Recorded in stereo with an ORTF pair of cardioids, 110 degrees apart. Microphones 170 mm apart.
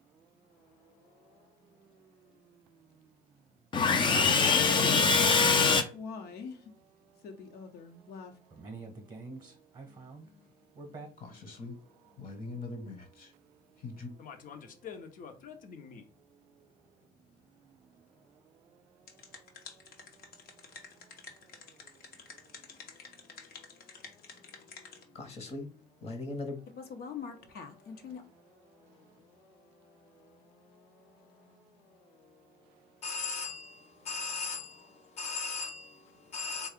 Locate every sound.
3.7 s sawing: 30° left, 0.5 m
5.9 s a woman speaking: 65° left, 1.0 m
8.5 s a man speaking: 30° right, 0.9 m
11.2 s a man speaking: 55° left, 1.5 m
14.2 s a man speaking: 50° left, 0.9 m
19.1 s a finger snap: 60° left, 1.0 m
25.1 s a man speaking: 35° left, 1.1 m
26.7 s a woman speaking: 65° left, 0.9 m
33.0 s a doorbell: 40° left, 0.7 m